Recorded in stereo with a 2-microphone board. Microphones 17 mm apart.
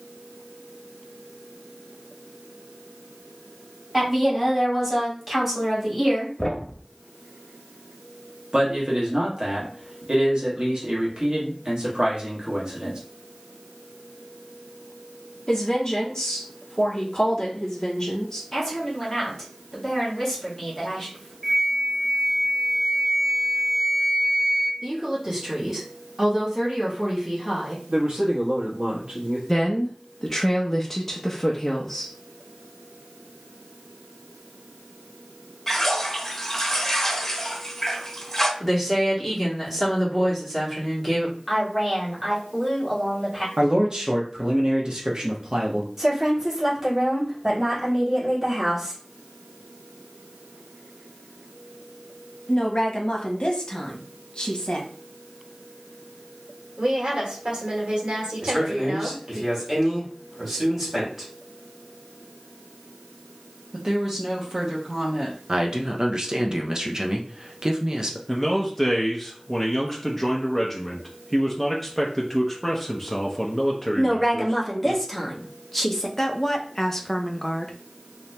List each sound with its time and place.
3.9 s a woman speaking: 15° right (ahead or behind), 2 m
6.4 s a thud: 25° left (ahead or behind), 0.7 m
8.5 s a man speaking: 50° right (ahead or behind), 1.4 m
15.5 s a woman speaking: 35° left (ahead or behind), 0.8 m
18.5 s a woman speaking: 15° left (ahead or behind), 1.8 m
21.4 s a flute: 15° right (ahead or behind), 0.9 m
24.8 s a woman speaking: 25° right (ahead or behind), 2 m
27.9 s a man speaking: 70° right (ahead or behind), 1.1 m
29.5 s a woman speaking: 15° left (ahead or behind), 0.5 m
35.7 s a splash: 20° left (ahead or behind), 0.7 m
38.6 s a woman speaking: 10° right (ahead or behind), 1.9 m
41.5 s a woman speaking: 5° right (ahead or behind), 2 m
43.6 s a man speaking: 45° right (ahead or behind), 1.1 m
46.0 s a woman speaking: 25° right (ahead or behind), 1.7 m
52.5 s a woman speaking: 65° left (ahead or behind), 1.0 m
56.8 s a woman speaking: 65° right (ahead or behind), 1.6 m
58.4 s a man speaking: 15° right (ahead or behind), 2.5 m
63.7 s a woman speaking: 35° right (ahead or behind), 0.8 m
65.5 s a man speaking: 40° right (ahead or behind), 0.7 m
68.3 s a man speaking: 5° left (ahead or behind), 0.6 m
74.0 s a woman speaking: 5° left (ahead or behind), 0.9 m
76.2 s a woman speaking: 20° left (ahead or behind), 0.5 m